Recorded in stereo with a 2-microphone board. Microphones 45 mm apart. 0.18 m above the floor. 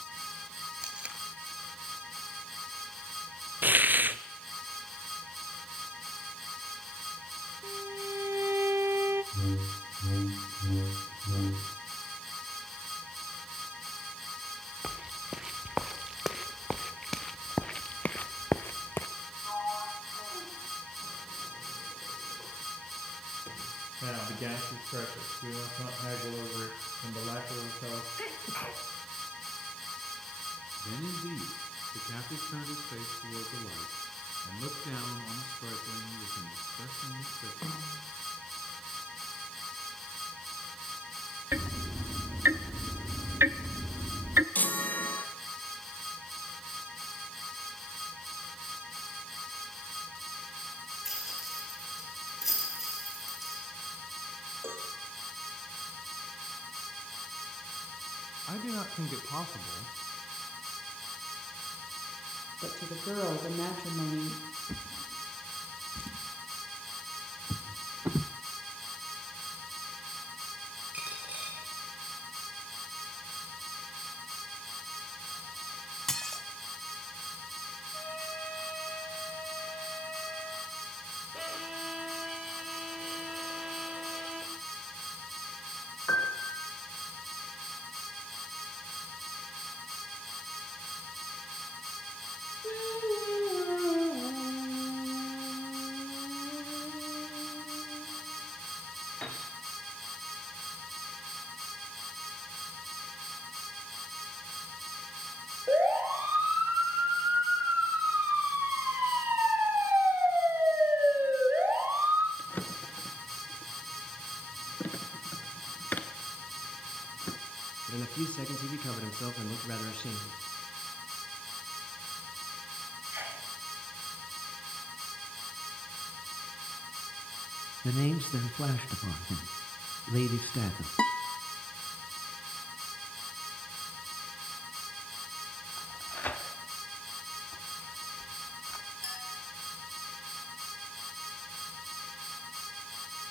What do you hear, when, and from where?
0.8 s tape being pulled: 25° right (ahead or behind), 2 m
3.6 s a hiss: 45° right (ahead or behind), 0.7 m
7.6 s a violin: 85° right, 0.8 m
9.3 s a whoosh: 50° left (ahead or behind), 1.1 m
14.8 s footsteps: 20° right (ahead or behind), 2.5 m; by 19.1 s 65° left (ahead or behind), 1.0 m
19.4 s a sliding door: 45° left (ahead or behind), 5 m
24.0 s a man speaking: 45° right (ahead or behind), 3 m
28.2 s a sneeze: 40° left (ahead or behind), 1.9 m
30.8 s a man speaking: 25° left (ahead or behind), 2 m
37.6 s a snare drum: 20° left (ahead or behind), 9.5 m
41.5 s ticking: 65° right (ahead or behind), 0.9 m
44.5 s a chime: 40° left (ahead or behind), 1.5 m
51.0 s a rattle: 5° right (ahead or behind), 6 m
54.6 s a cowbell: 65° right (ahead or behind), 5.5 m
58.5 s a man speaking: 5° left (ahead or behind), 1.5 m
62.6 s a woman speaking: 5° right (ahead or behind), 4.5 m
64.7 s a drawer: 50° right (ahead or behind), 0.6 m
70.9 s a dropped coin: 35° right (ahead or behind), 4.5 m
76.1 s dishes clattering: 10° left (ahead or behind), 0.9 m
77.9 s a trumpet: 50° left (ahead or behind), 9 m
81.3 s a violin: 10° right (ahead or behind), 4 m
86.1 s a piano: 60° left (ahead or behind), 3 m
92.6 s singing: 60° left (ahead or behind), 6 m
99.2 s a piano: 30° left (ahead or behind), 3.5 m
105.7 s a siren: 55° right (ahead or behind), 6 m
112.4 s a drawer: 45° left (ahead or behind), 1.2 m
117.9 s a man speaking: 25° left (ahead or behind), 2.0 m
123.1 s a sneeze: 50° right (ahead or behind), 3 m
127.8 s a man speaking: 35° left (ahead or behind), 1.3 m
131.0 s a guitar: 25° left (ahead or behind), 0.5 m
135.8 s tearing paper: 45° left (ahead or behind), 1.7 m
139.0 s a clink: 80° right, 4.5 m